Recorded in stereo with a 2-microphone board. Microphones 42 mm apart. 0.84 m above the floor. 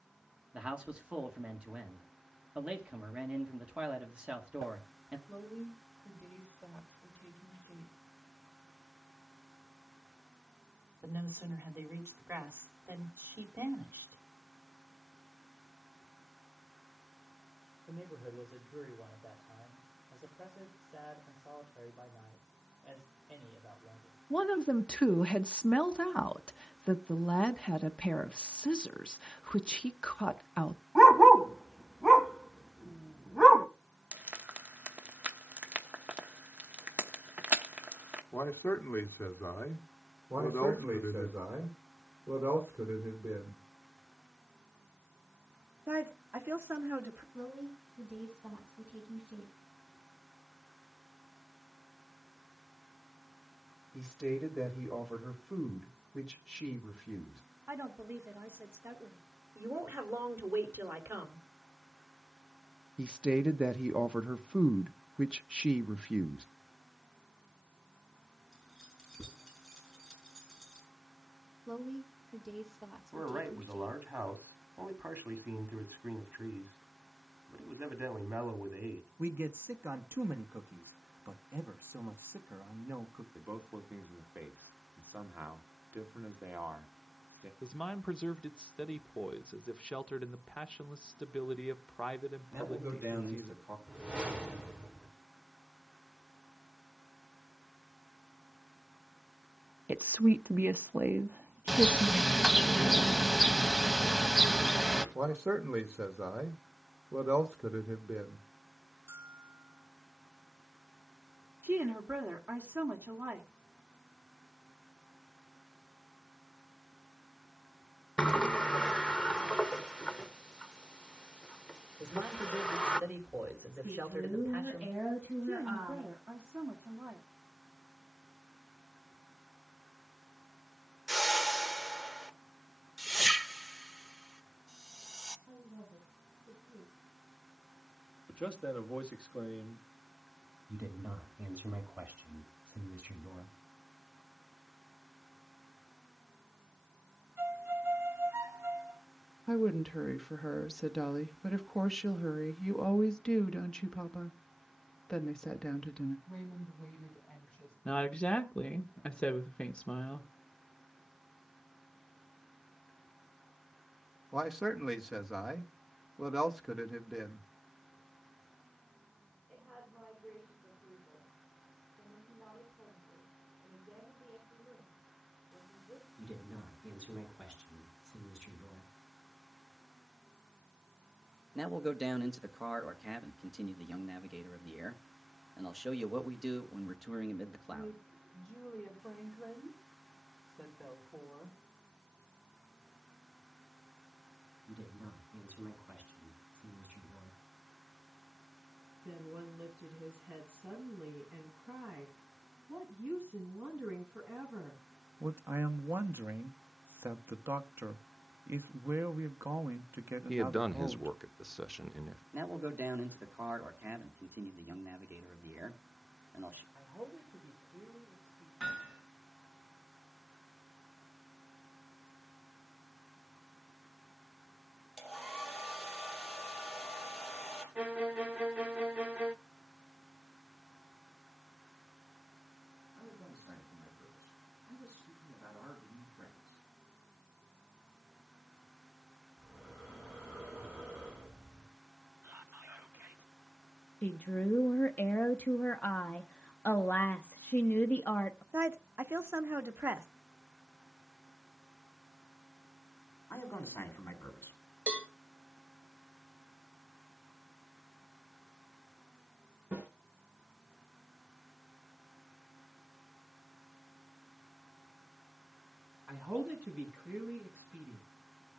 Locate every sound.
0.5 s a man speaking: 25° right (ahead or behind), 1.7 m
5.3 s a woman speaking: 35° left (ahead or behind), 3 m
11.0 s a woman speaking: 65° right (ahead or behind), 2.5 m
17.9 s a man speaking: 5° right (ahead or behind), 3.5 m
24.3 s a woman speaking: 25° left (ahead or behind), 0.7 m
30.9 s a dog barking: 5° right (ahead or behind), 2.5 m
34.1 s frying: 40° right (ahead or behind), 1.1 m
38.3 s a man speaking: 65° left (ahead or behind), 1.2 m
40.3 s a man speaking: 80° right, 3 m
45.9 s a woman speaking: 60° right (ahead or behind), 2.0 m
47.3 s a woman speaking: 35° right (ahead or behind), 8 m
53.9 s a woman speaking: 15° right (ahead or behind), 4 m
57.7 s a woman speaking: 70° right (ahead or behind), 2.0 m
59.5 s a woman speaking: 70° right (ahead or behind), 2.5 m
63.0 s a woman speaking: 20° right (ahead or behind), 0.7 m
68.5 s keys jangling: 5° left (ahead or behind), 6.5 m
71.7 s a woman speaking: 10° right (ahead or behind), 1.8 m
73.1 s a man speaking: 50° right (ahead or behind), 1.9 m
79.2 s a man speaking: 55° right (ahead or behind), 0.9 m
83.3 s a man speaking: 45° right (ahead or behind), 1.1 m
87.6 s a man speaking: 25° left (ahead or behind), 0.7 m
92.5 s a man speaking: 60° right (ahead or behind), 5.5 m
93.9 s a whoosh: 25° right (ahead or behind), 3 m
99.9 s a woman speaking: 40° right (ahead or behind), 0.5 m
101.7 s a bird: 15° right (ahead or behind), 1.3 m
105.2 s a man speaking: 45° right (ahead or behind), 0.9 m
109.1 s a bell: 70° right (ahead or behind), 4.5 m
111.6 s a woman speaking: 65° right (ahead or behind), 2 m
118.2 s a sliding door: 20° left (ahead or behind), 0.6 m
122.0 s a man speaking: 55° right (ahead or behind), 4 m
123.8 s a woman speaking: 30° right (ahead or behind), 6.5 m
125.4 s a woman speaking: 70° right (ahead or behind), 1.5 m
131.1 s a whoosh: centre (ahead or behind), 0.8 m
135.5 s a woman speaking: 40° right (ahead or behind), 8.5 m
138.3 s a man speaking: 25° left (ahead or behind), 1.4 m
140.7 s a woman speaking: 50° right (ahead or behind), 1.6 m
147.4 s a violin: 70° right (ahead or behind), 1.6 m
149.5 s a woman speaking: 15° left (ahead or behind), 1.0 m
156.3 s a woman speaking: 5° right (ahead or behind), 5 m
157.8 s a woman speaking: 25° left (ahead or behind), 0.8 m
164.3 s a man speaking: 5° right (ahead or behind), 1.3 m
169.5 s a woman speaking: 5° right (ahead or behind), 8.5 m
176.2 s a woman speaking: 20° right (ahead or behind), 9.5 m
181.6 s a man speaking: centre (ahead or behind), 1.1 m
187.7 s a woman speaking: 5° left (ahead or behind), 3 m
194.7 s a woman speaking: 40° right (ahead or behind), 10 m
199.1 s a woman speaking: 45° right (ahead or behind), 8.5 m
205.2 s a man speaking: 65° right (ahead or behind), 0.9 m
210.3 s a man speaking: 5° right (ahead or behind), 0.5 m
212.3 s a man speaking: 50° right (ahead or behind), 1.4 m
216.7 s a man speaking: 45° right (ahead or behind), 4 m
218.6 s hammering: 15° right (ahead or behind), 8 m
225.0 s a hair dryer: 5° right (ahead or behind), 4.5 m
227.8 s a violin: 35° right (ahead or behind), 0.6 m
232.9 s a man speaking: 25° right (ahead or behind), 8.5 m
239.4 s breathing: 50° right (ahead or behind), 10 m
242.2 s whispering: 45° right (ahead or behind), 0.7 m
244.0 s a woman speaking: 40° left (ahead or behind), 0.8 m
248.5 s a woman speaking: 65° right (ahead or behind), 1.1 m
253.3 s a man speaking: 65° left (ahead or behind), 2.5 m
254.9 s a cowbell: 35° right (ahead or behind), 2.5 m
259.7 s a snare drum: 40° right (ahead or behind), 8 m
266.1 s a man speaking: 45° right (ahead or behind), 8.5 m